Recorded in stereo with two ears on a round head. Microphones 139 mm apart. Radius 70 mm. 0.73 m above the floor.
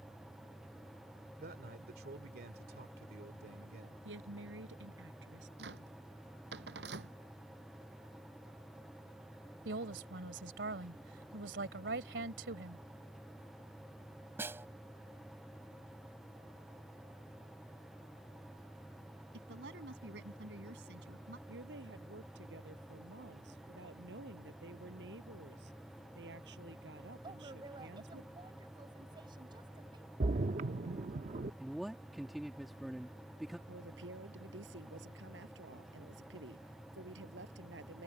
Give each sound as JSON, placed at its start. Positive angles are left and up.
{"t": 1.4, "sound": "a man speaking", "side_deg": -65}
{"t": 4.0, "sound": "a woman speaking", "side_deg": -85}
{"t": 5.6, "sound": "a cupboard door", "side_deg": -75}
{"t": 9.7, "sound": "a woman speaking", "side_deg": -80}
{"t": 14.4, "sound": "a snare drum", "side_deg": -15}
{"t": 19.3, "sound": "a woman speaking", "side_deg": -80}
{"t": 21.5, "sound": "a woman speaking", "side_deg": -75}
{"t": 27.2, "sound": "a woman speaking", "side_deg": -30}
{"t": 30.2, "sound": "a splash", "side_deg": -45}
{"t": 31.6, "sound": "a man speaking", "side_deg": 0}
{"t": 33.7, "sound": "a woman speaking", "side_deg": -80}